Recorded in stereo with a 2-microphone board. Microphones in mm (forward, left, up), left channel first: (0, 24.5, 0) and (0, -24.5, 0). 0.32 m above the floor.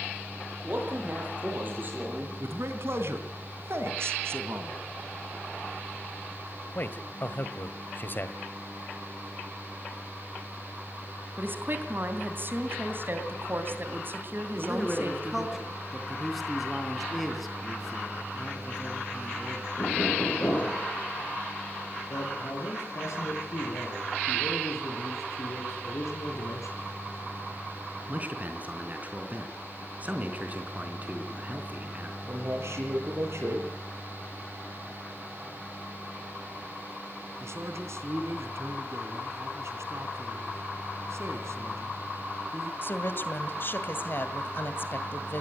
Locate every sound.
0.6 s a man speaking: 40° right (ahead or behind), 9 m
2.4 s a man speaking: 60° right (ahead or behind), 3 m
6.8 s a man speaking: 45° left (ahead or behind), 1.6 m
11.4 s a woman speaking: 45° right (ahead or behind), 3 m
14.6 s a man speaking: centre (ahead or behind), 3.5 m
19.8 s knocking: 40° left (ahead or behind), 4.5 m
22.1 s a man speaking: 80° left, 6.5 m
28.1 s a man speaking: 35° right (ahead or behind), 3.5 m
32.2 s a man speaking: 65° right (ahead or behind), 9 m
37.4 s a man speaking: 65° right (ahead or behind), 3.5 m
42.8 s a woman speaking: 45° left (ahead or behind), 2 m